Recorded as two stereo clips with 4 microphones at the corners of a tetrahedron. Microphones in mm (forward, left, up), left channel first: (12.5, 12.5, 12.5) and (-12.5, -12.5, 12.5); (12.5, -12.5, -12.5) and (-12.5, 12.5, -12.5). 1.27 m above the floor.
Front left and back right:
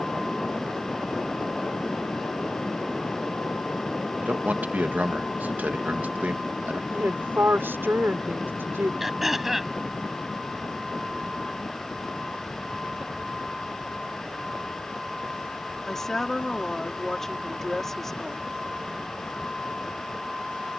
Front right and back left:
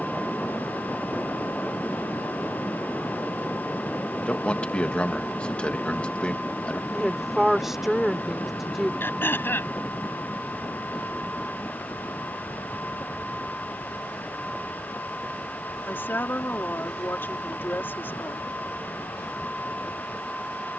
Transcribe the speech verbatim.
I don't want to be a drummer, said Teddy whimsically. I don't. He had far sterner things to do. I sat on a log watching him dress his helmet.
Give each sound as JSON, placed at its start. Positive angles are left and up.
{"t": 4.2, "sound": "a man speaking", "azimuth_deg": -100}
{"t": 6.9, "sound": "a woman speaking", "azimuth_deg": -145}
{"t": 9.0, "sound": "throat clearing", "azimuth_deg": -55}
{"t": 15.9, "sound": "a woman speaking", "azimuth_deg": -35}